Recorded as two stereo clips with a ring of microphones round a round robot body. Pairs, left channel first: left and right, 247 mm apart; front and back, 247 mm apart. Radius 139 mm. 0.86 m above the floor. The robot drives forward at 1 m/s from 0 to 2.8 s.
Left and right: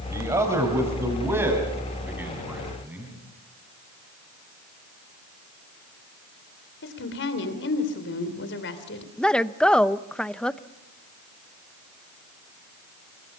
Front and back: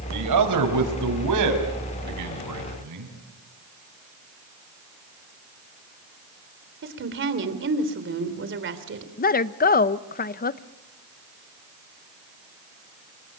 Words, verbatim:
The other with the whip begins writhing. His companion in the saloon was arrested. Let her go, cried Hook.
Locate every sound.
0.1 s a man speaking: 170° right, 4 m; by 3.1 s 175° right, 6.5 m
6.8 s a woman speaking: 140° left, 3 m
9.2 s a woman speaking: 5° left, 0.7 m